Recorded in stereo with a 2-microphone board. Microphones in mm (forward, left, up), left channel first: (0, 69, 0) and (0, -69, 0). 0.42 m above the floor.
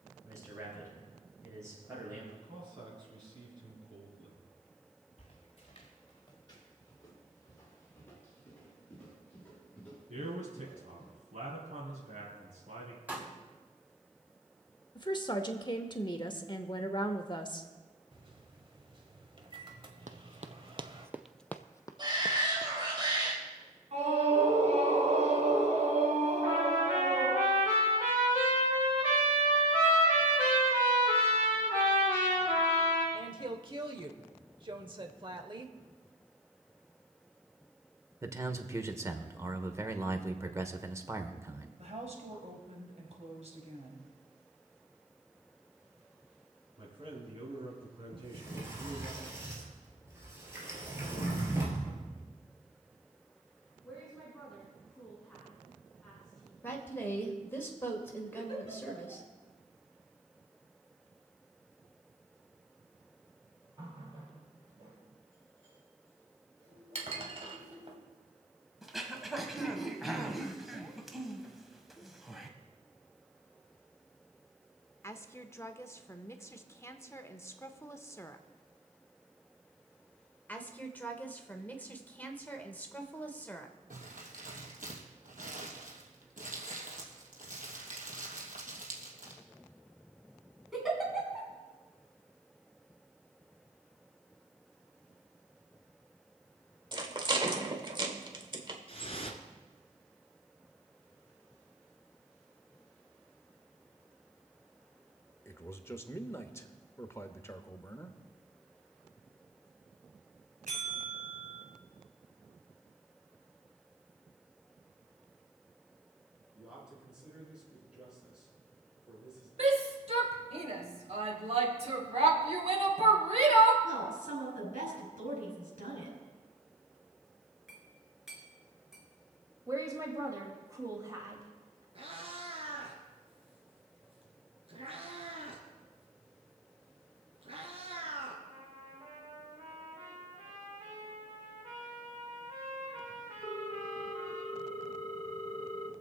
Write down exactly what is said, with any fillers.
Mister Rapid, it is utterly impossible. The Cossacks received him coldly. Here was Tik-Tok, flat upon his back and sliding. The first sergeant came to meet us and went around with us. Said flatly. The towns of Puget Sound are of a very lively, progressive, and aspiring kind. The house door opened and closed again. My friend, the owner of the plantation, Where's my brother, cruel Pat? Asked he. Right today, this boat's in government service. Ask your druggist for Mixer's Cancer and Scrofula Syrup. Ask your druggist for Mixer's Cancer and Scrofula Syrup. It was just midnight, replied the charcoal burner. You ought to consider this with justice, for this is... Mister Penis, I'd like to wrap you in a burrito! Oh, some of the best authorities has done it. Where is my brother, cruel hag?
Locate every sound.
0.2 s a man speaking: 20° right (ahead or behind), 6 m
2.4 s a man speaking: 35° right (ahead or behind), 5 m
5.2 s footsteps: 50° left (ahead or behind), 2.5 m; by 11.1 s 10° left (ahead or behind), 7.5 m
10.1 s a man speaking: 75° right (ahead or behind), 3 m
13.1 s a pop: 10° right (ahead or behind), 2 m
14.9 s a woman speaking: 35° left (ahead or behind), 0.9 m
18.1 s a microwave: 40° right (ahead or behind), 1.3 m
20.1 s running footsteps: 65° right (ahead or behind), 0.9 m; by 23.0 s 40° left (ahead or behind), 1.7 m
22.0 s a shout: 35° right (ahead or behind), 2.5 m
23.9 s a scream: 55° right (ahead or behind), 3.5 m
26.4 s a trumpet: 20° right (ahead or behind), 7.5 m
33.1 s a woman speaking: 35° right (ahead or behind), 1.1 m
38.2 s a man speaking: 20° right (ahead or behind), 1.1 m
41.8 s a woman speaking: 55° right (ahead or behind), 2.5 m
46.8 s a man speaking: 40° right (ahead or behind), 4.5 m
48.1 s a sliding door: 20° right (ahead or behind), 3 m
53.8 s a woman speaking: centre (ahead or behind), 4 m
56.6 s a woman speaking: 15° left (ahead or behind), 2.0 m
58.3 s a giggle: 35° left (ahead or behind), 3.5 m
63.8 s a running tap: 30° right (ahead or behind), 7.5 m
67.0 s dishes clattering: 50° right (ahead or behind), 1.8 m
68.8 s throat clearing: centre (ahead or behind), 1.3 m
75.0 s a woman speaking: 20° left (ahead or behind), 0.7 m
80.5 s a woman speaking: 10° left (ahead or behind), 1.2 m
83.9 s crumpling: 75° right (ahead or behind), 2.5 m
90.7 s a giggle: centre (ahead or behind), 3 m
96.9 s a rattle: 35° right (ahead or behind), 1.5 m
98.9 s dripping: 45° left (ahead or behind), 1.5 m
105.5 s a man speaking: 20° left (ahead or behind), 0.9 m
110.7 s a bell: 80° right, 3.5 m
116.5 s a man speaking: 5° right (ahead or behind), 6 m
119.6 s a shout: 50° right (ahead or behind), 2.5 m
123.8 s a woman speaking: 75° right (ahead or behind), 5 m
127.7 s a clink: 5° right (ahead or behind), 4 m
129.7 s a woman speaking: 25° right (ahead or behind), 2 m
131.9 s a cat meowing: 45° right (ahead or behind), 2.5 m
138.4 s a trumpet: 30° right (ahead or behind), 6 m
143.4 s a ringtone: 35° left (ahead or behind), 0.7 m